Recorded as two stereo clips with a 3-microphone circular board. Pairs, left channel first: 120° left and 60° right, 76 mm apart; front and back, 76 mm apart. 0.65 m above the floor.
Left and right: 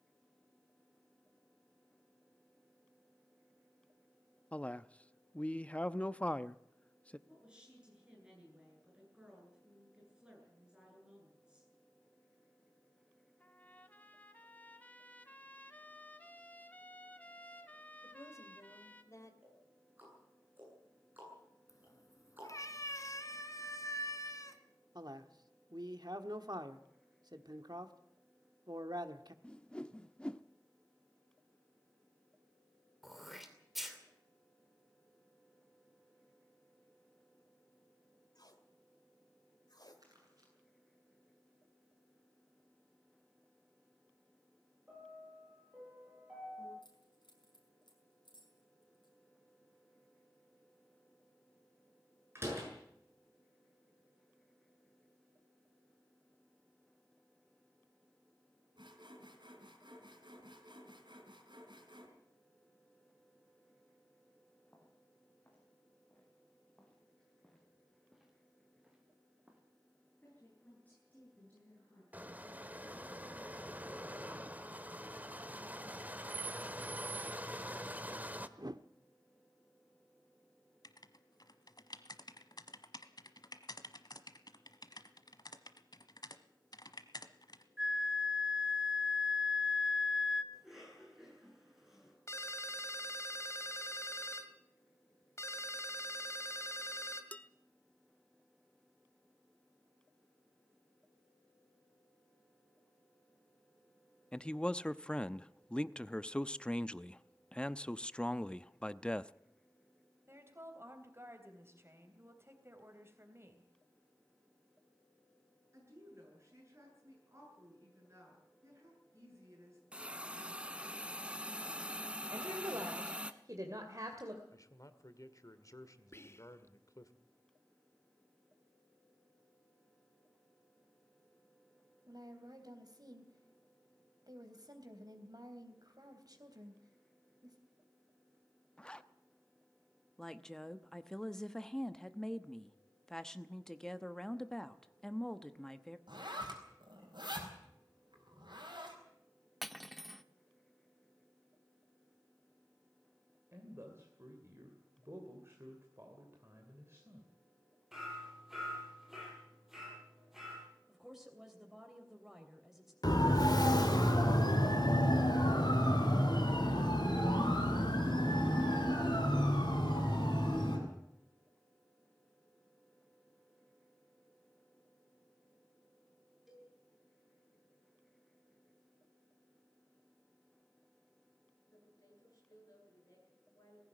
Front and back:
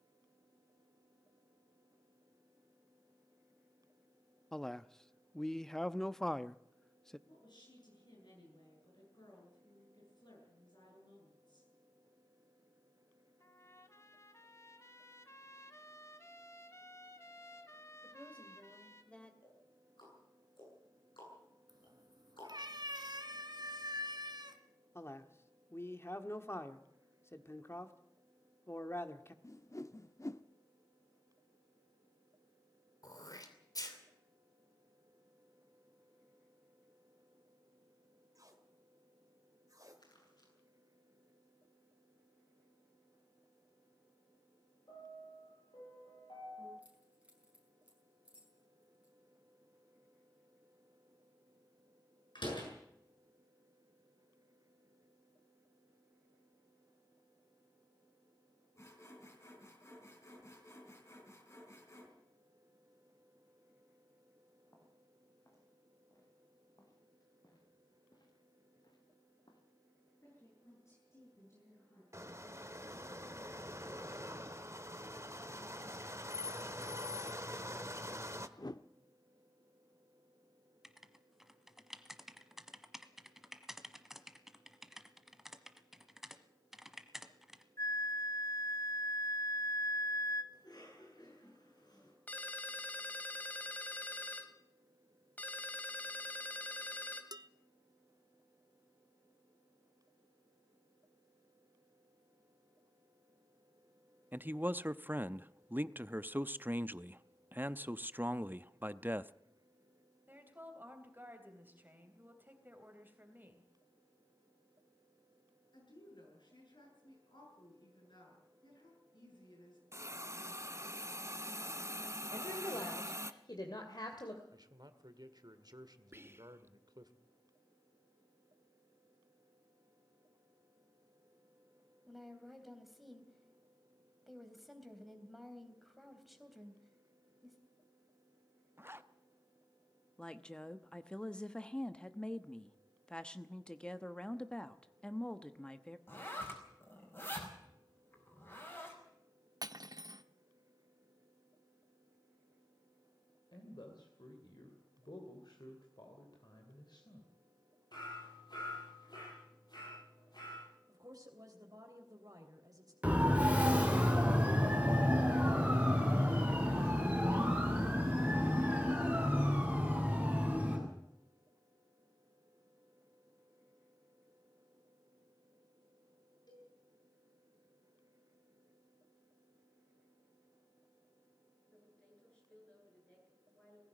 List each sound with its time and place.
4.5 s a man speaking: 75° left, 0.5 m
7.3 s a woman speaking: 20° left, 9.5 m
13.4 s a trumpet: 50° left, 1.5 m
18.0 s a woman speaking: 75° left, 3 m
19.4 s ticking: 5° left, 9 m
21.7 s a cat meowing: 160° left, 1.6 m
24.9 s a man speaking: 50° right, 1.4 m
29.4 s a whoosh: 45° left, 0.6 m
33.0 s throat clearing: 30° left, 3 m
38.4 s tape being pulled: 145° left, 2.5 m
40.0 s crumpling: 20° right, 8 m
44.9 s a piano: 15° left, 9 m
46.8 s keys jangling: 110° left, 5 m
52.4 s a door slam: 5° right, 7.5 m
58.8 s sawing: 50° right, 4 m
64.7 s footsteps: 55° left, 6.5 m; by 69.6 s 10° left, 3.5 m
70.2 s a woman speaking: 50° left, 8.5 m
72.1 s a squeak: 130° right, 1.1 m
78.6 s a whoosh: 30° right, 0.7 m
80.8 s writing: 95° left, 1.2 m
87.8 s a flute: 20° left, 1.7 m
90.5 s a cough: 25° left, 9 m
92.3 s a ringtone: 70° left, 1.7 m
97.3 s dishes clattering: 175° right, 0.7 m
104.3 s a man speaking: straight behind, 0.5 m
110.3 s a woman speaking: 115° right, 3.5 m
115.7 s a woman speaking: 5° right, 8.5 m
119.9 s a hiss: 130° right, 1.0 m
122.3 s a woman speaking: 20° right, 2.5 m
124.5 s a man speaking: 160° left, 1.6 m
126.1 s whispering: 145° left, 0.6 m
132.1 s a woman speaking: 90° right, 3.5 m
138.8 s a zipper: 175° right, 0.8 m
140.2 s a woman speaking: 50° left, 1.0 m
146.1 s a zipper: 55° right, 5 m
149.6 s cutlery clinking: 150° right, 0.8 m
153.5 s a man speaking: 5° right, 3 m
157.9 s hammering: 25° left, 9.5 m
160.9 s a woman speaking: 145° right, 3 m
163.0 s a siren: 115° left, 3 m; by 170.8 s 110° left, 8.5 m
176.5 s a cowbell: 25° left, 7.5 m
181.7 s a woman speaking: 75° left, 9.5 m